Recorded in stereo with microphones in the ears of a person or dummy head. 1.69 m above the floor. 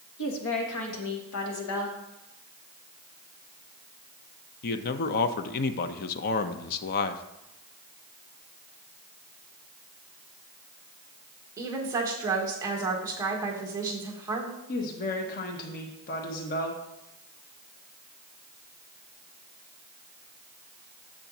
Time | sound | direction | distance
0.2 | a woman speaking | 65° left (ahead or behind) | 1.5 m
4.6 | a man speaking | 45° left (ahead or behind) | 0.6 m
11.6 | a woman speaking | 15° right (ahead or behind) | 1.4 m
14.7 | a woman speaking | 45° left (ahead or behind) | 1.0 m